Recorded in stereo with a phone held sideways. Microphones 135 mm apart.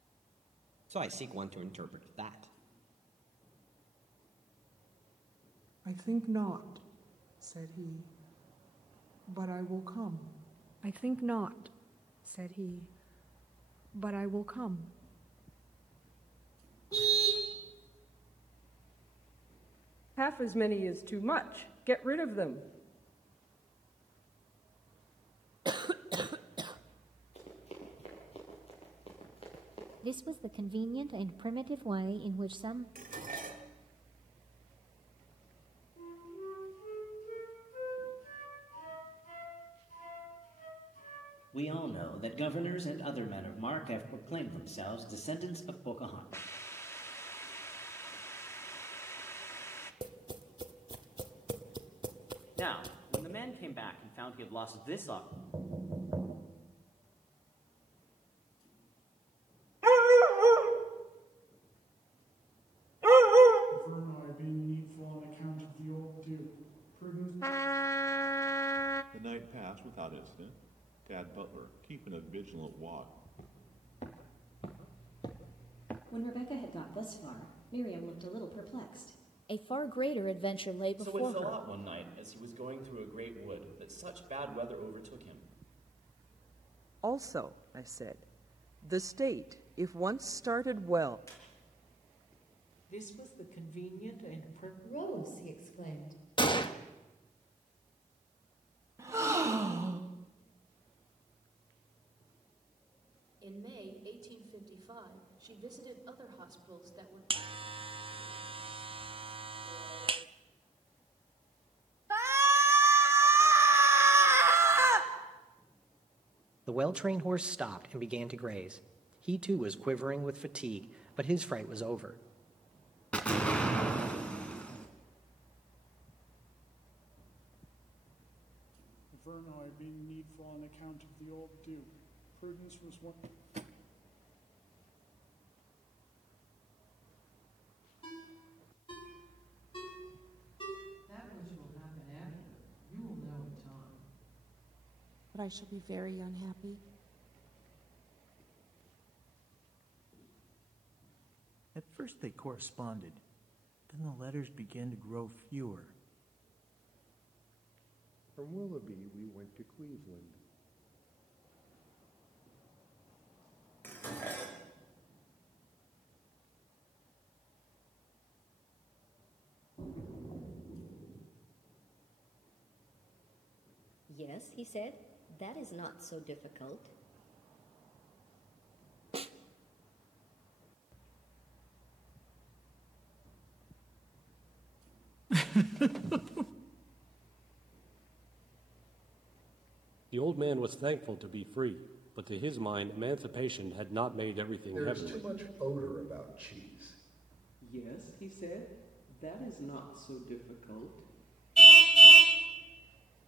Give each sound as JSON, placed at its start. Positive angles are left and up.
{"t": 0.9, "sound": "a man speaking", "side_deg": -55, "distance_m": 1.3}
{"t": 5.8, "sound": "a woman speaking", "side_deg": -30, "distance_m": 1.8}
{"t": 10.8, "sound": "a woman speaking", "side_deg": -10, "distance_m": 0.8}
{"t": 16.9, "sound": "a car horn", "side_deg": 25, "distance_m": 5.5}
{"t": 20.2, "sound": "a woman speaking", "side_deg": 15, "distance_m": 1.1}
{"t": 25.6, "sound": "a cough", "side_deg": -35, "distance_m": 0.9}
{"t": 27.4, "sound": "running footsteps", "side_deg": 50, "distance_m": 7.5}
{"t": 30.0, "sound": "a woman speaking", "side_deg": -35, "distance_m": 0.6}
{"t": 33.0, "sound": "dishes clattering", "side_deg": -85, "distance_m": 2.0}
{"t": 36.0, "sound": "a flute", "side_deg": 75, "distance_m": 6.5}
{"t": 41.5, "sound": "a man speaking", "side_deg": 50, "distance_m": 2.5}
{"t": 46.3, "sound": "a hiss", "side_deg": 20, "distance_m": 1.3}
{"t": 50.0, "sound": "tapping", "side_deg": -35, "distance_m": 1.3}
{"t": 52.6, "sound": "a man speaking", "side_deg": 15, "distance_m": 2.0}
{"t": 55.3, "sound": "knocking", "side_deg": -25, "distance_m": 3.5}
{"t": 59.8, "sound": "a dog barking", "side_deg": -20, "distance_m": 2.0}
{"t": 63.7, "sound": "a man speaking", "side_deg": 75, "distance_m": 8.5}
{"t": 67.4, "sound": "a trumpet", "side_deg": 20, "distance_m": 0.7}
{"t": 69.1, "sound": "a man speaking", "side_deg": -65, "distance_m": 1.6}
{"t": 73.2, "sound": "footsteps", "side_deg": 65, "distance_m": 3.5}
{"t": 76.1, "sound": "a woman speaking", "side_deg": 40, "distance_m": 2.5}
{"t": 79.5, "sound": "a woman speaking", "side_deg": 40, "distance_m": 0.9}
{"t": 81.0, "sound": "a man speaking", "side_deg": -55, "distance_m": 2.5}
{"t": 87.0, "sound": "a woman speaking", "side_deg": -25, "distance_m": 0.5}
{"t": 91.3, "sound": "a squeak", "side_deg": 20, "distance_m": 8.0}
{"t": 92.9, "sound": "a woman speaking", "side_deg": 65, "distance_m": 3.0}
{"t": 94.8, "sound": "a woman speaking", "side_deg": 80, "distance_m": 3.5}
{"t": 96.4, "sound": "a gunshot", "side_deg": 35, "distance_m": 1.1}
{"t": 99.0, "sound": "a gasp", "side_deg": -25, "distance_m": 2.0}
{"t": 103.4, "sound": "a woman speaking", "side_deg": -30, "distance_m": 3.5}
{"t": 107.3, "sound": "a buzzer", "side_deg": -40, "distance_m": 0.6}
{"t": 112.1, "sound": "a shout", "side_deg": -20, "distance_m": 2.5}
{"t": 116.7, "sound": "a man speaking", "side_deg": -5, "distance_m": 1.0}
{"t": 123.1, "sound": "an explosion", "side_deg": 10, "distance_m": 2.5}
{"t": 129.1, "sound": "a man speaking", "side_deg": 60, "distance_m": 1.8}
{"t": 133.2, "sound": "a drawer", "side_deg": -60, "distance_m": 1.0}
{"t": 138.0, "sound": "a ringtone", "side_deg": 40, "distance_m": 6.5}
{"t": 141.1, "sound": "a woman speaking", "side_deg": 5, "distance_m": 8.0}
{"t": 145.3, "sound": "a woman speaking", "side_deg": -30, "distance_m": 0.8}
{"t": 151.8, "sound": "a man speaking", "side_deg": -15, "distance_m": 0.7}
{"t": 158.4, "sound": "a man speaking", "side_deg": 0, "distance_m": 1.3}
{"t": 163.8, "sound": "dishes clattering", "side_deg": 15, "distance_m": 3.5}
{"t": 169.8, "sound": "a splash", "side_deg": 50, "distance_m": 4.0}
{"t": 174.1, "sound": "a woman speaking", "side_deg": 55, "distance_m": 1.5}
{"t": 179.1, "sound": "a snare drum", "side_deg": -45, "distance_m": 1.0}
{"t": 185.3, "sound": "a giggle", "side_deg": 5, "distance_m": 0.8}
{"t": 190.1, "sound": "a man speaking", "side_deg": -40, "distance_m": 1.0}
{"t": 194.7, "sound": "a man speaking", "side_deg": -10, "distance_m": 5.0}
{"t": 197.6, "sound": "a woman speaking", "side_deg": 75, "distance_m": 2.0}
{"t": 201.6, "sound": "a car horn", "side_deg": 5, "distance_m": 3.5}